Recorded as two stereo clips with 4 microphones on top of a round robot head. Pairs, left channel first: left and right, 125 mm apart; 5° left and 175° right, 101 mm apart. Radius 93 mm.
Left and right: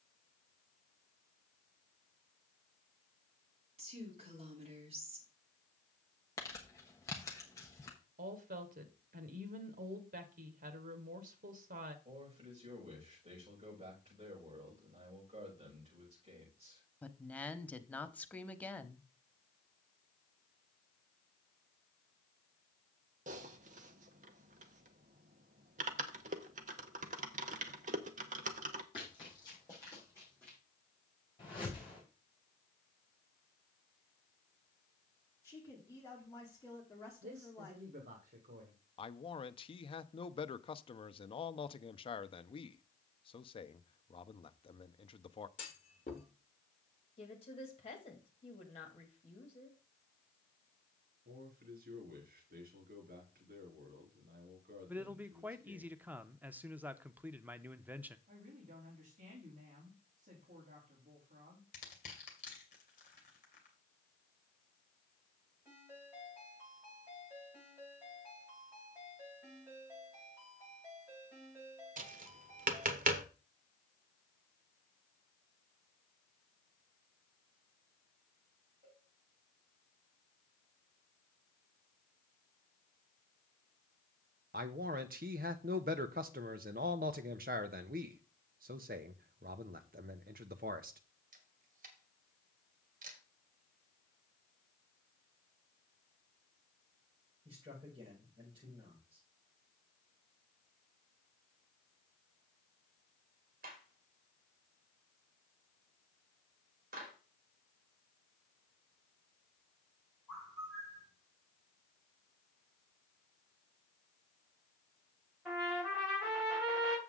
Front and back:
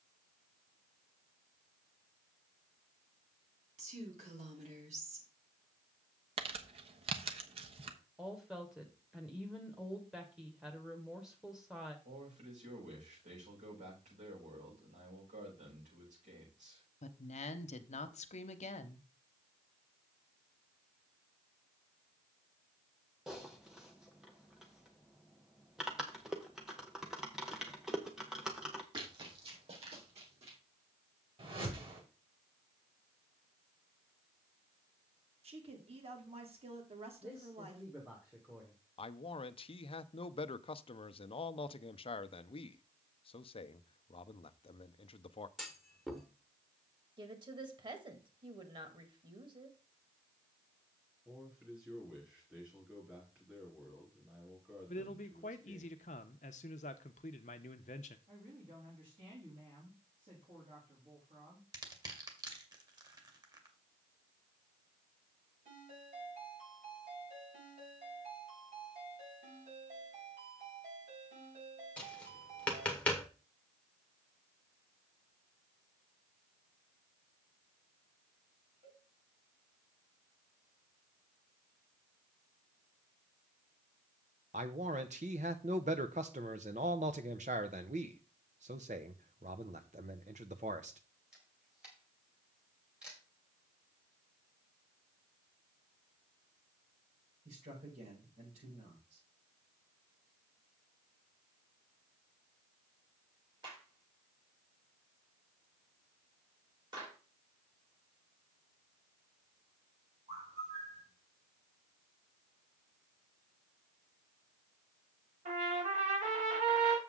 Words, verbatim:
Two kilometers. All felt it, and even old Becky had a remorseful sigh. Or if it is your wish, they shall go back to their world, and I will guard them to its gates. But Nan did not scream again. She can eat out of my skillet the rest this of her life. This is LibriVox recording. I warrant he hath no better customers in all Nottinghamshire than we. So saying, Robin left them and entered the farm. Give it to this peasant. He would not refuse it. Or if it is your wish, they shall go back to their world, and I will guard them. But it'll be quite easy to come as soon as I've completed my new invention. I really don't understand you, ma'am, said poor Doctor Bullfrog. I warrant he hath no better customers in all Nottinghamshire than we. So saying, Robin left them and entered the forest. He struck again, and two knocks.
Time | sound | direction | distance
3.8 | a woman speaking | 145° right | 3 m
6.4 | crumpling | 165° left | 1.0 m
8.2 | a woman speaking | 90° right | 1.5 m
12.1 | a man speaking | 150° right | 7 m
17.0 | a woman speaking | 10° left | 1.0 m
23.3 | typing on a keyboard | 85° right | 0.7 m
28.9 | running footsteps | 150° left | 4 m
31.4 | a whoosh | 155° left | 3 m
35.4 | a woman speaking | 165° left | 2.5 m
37.2 | a man speaking | 95° right | 1.7 m
39.0 | a man speaking | 40° left | 0.6 m
45.6 | a clunk | 95° left | 1.3 m
47.2 | a woman speaking | 145° left | 2 m
51.2 | a man speaking | 95° right | 3.5 m
54.9 | a man speaking | 15° right | 0.7 m
58.3 | a woman speaking | 125° right | 3 m
61.7 | crushing | 140° left | 1.9 m
65.7 | a ringtone | 165° right | 6.5 m
72.0 | tapping | 75° right | 1.1 m
78.8 | a cowbell | 140° right | 7 m
84.5 | a man speaking | 130° right | 0.7 m
91.3 | a camera shutter | 90° right | 1.8 m
97.5 | a man speaking | 155° right | 6.5 m
103.6 | a clap | 110° right | 4 m
110.3 | a bird | 175° left | 5.5 m
115.5 | a trumpet | 175° right | 3 m